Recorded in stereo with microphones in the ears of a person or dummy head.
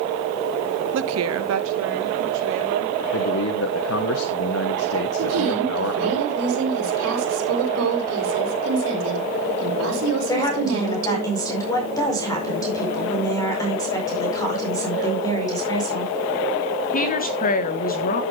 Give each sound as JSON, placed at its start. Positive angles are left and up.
{"t": 0.9, "sound": "a woman speaking", "side_deg": -70, "distance_m": 1.0}
{"t": 3.1, "sound": "a man speaking", "side_deg": 75, "distance_m": 1.1}
{"t": 5.2, "sound": "a woman speaking", "side_deg": -85, "distance_m": 5.5}
{"t": 10.3, "sound": "a woman speaking", "side_deg": 20, "distance_m": 4.5}
{"t": 16.9, "sound": "a woman speaking", "side_deg": 45, "distance_m": 1.3}